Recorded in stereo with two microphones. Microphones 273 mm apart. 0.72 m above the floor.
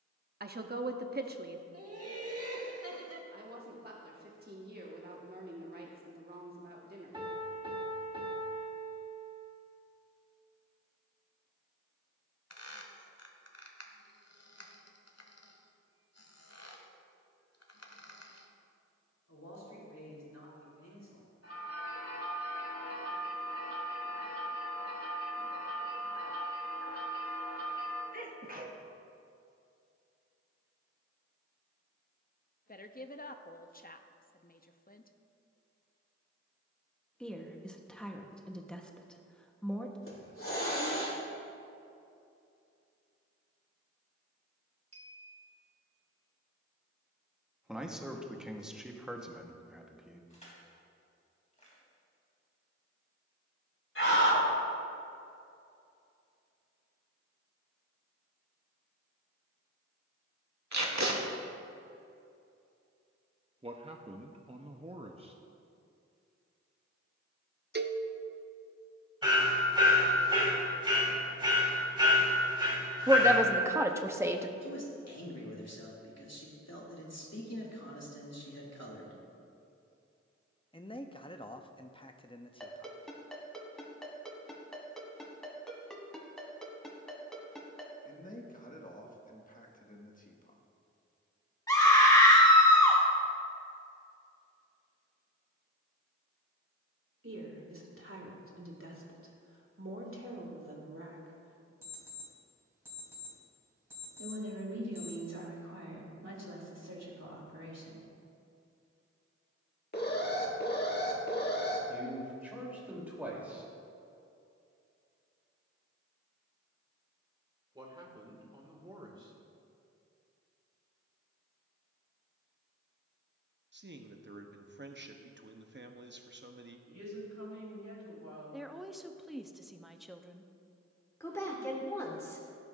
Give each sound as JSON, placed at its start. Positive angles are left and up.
{"t": 0.4, "sound": "a woman speaking", "side_deg": -35, "distance_m": 0.8}
{"t": 1.7, "sound": "laughter", "side_deg": -60, "distance_m": 1.7}
{"t": 3.3, "sound": "a woman speaking", "side_deg": -35, "distance_m": 1.3}
{"t": 7.1, "sound": "a piano", "side_deg": -15, "distance_m": 2.0}
{"t": 12.5, "sound": "a squeak", "side_deg": 70, "distance_m": 1.2}
{"t": 19.3, "sound": "a man speaking", "side_deg": 70, "distance_m": 3.5}
{"t": 21.4, "sound": "a bell", "side_deg": 55, "distance_m": 2.5}
{"t": 28.1, "sound": "a sneeze", "side_deg": -30, "distance_m": 1.0}
{"t": 32.7, "sound": "a woman speaking", "side_deg": 35, "distance_m": 0.6}
{"t": 37.2, "sound": "a woman speaking", "side_deg": 5, "distance_m": 0.9}
{"t": 40.1, "sound": "a hiss", "side_deg": 50, "distance_m": 2.5}
{"t": 44.9, "sound": "a clink", "side_deg": -65, "distance_m": 1.6}
{"t": 47.7, "sound": "a man speaking", "side_deg": 0, "distance_m": 1.0}
{"t": 50.3, "sound": "crushing", "side_deg": 25, "distance_m": 3.0}
{"t": 54.0, "sound": "a scream", "side_deg": 50, "distance_m": 3.0}
{"t": 60.7, "sound": "tape being pulled", "side_deg": -80, "distance_m": 1.4}
{"t": 63.6, "sound": "a man speaking", "side_deg": -20, "distance_m": 0.7}
{"t": 67.8, "sound": "a cowbell", "side_deg": -40, "distance_m": 0.6}
{"t": 69.2, "sound": "hammering", "side_deg": -15, "distance_m": 3.5}
{"t": 73.1, "sound": "a woman speaking", "side_deg": -10, "distance_m": 0.8}
{"t": 74.6, "sound": "a man speaking", "side_deg": 70, "distance_m": 2.5}
{"t": 80.7, "sound": "a man speaking", "side_deg": 20, "distance_m": 0.6}
{"t": 82.6, "sound": "a ringtone", "side_deg": 0, "distance_m": 1.9}
{"t": 88.0, "sound": "a man speaking", "side_deg": 30, "distance_m": 1.4}
{"t": 91.7, "sound": "a scream", "side_deg": 15, "distance_m": 1.2}
{"t": 97.2, "sound": "a woman speaking", "side_deg": -50, "distance_m": 2.0}
{"t": 101.8, "sound": "an alarm clock", "side_deg": -10, "distance_m": 3.5}
{"t": 104.2, "sound": "a woman speaking", "side_deg": -70, "distance_m": 2.5}
{"t": 109.9, "sound": "an alarm", "side_deg": 35, "distance_m": 1.4}
{"t": 111.9, "sound": "a man speaking", "side_deg": -5, "distance_m": 3.0}
{"t": 117.8, "sound": "a man speaking", "side_deg": -15, "distance_m": 1.9}
{"t": 123.7, "sound": "a man speaking", "side_deg": -40, "distance_m": 0.8}
{"t": 126.9, "sound": "a woman speaking", "side_deg": -75, "distance_m": 3.5}
{"t": 128.5, "sound": "a woman speaking", "side_deg": 0, "distance_m": 0.6}
{"t": 131.2, "sound": "a woman speaking", "side_deg": 10, "distance_m": 1.6}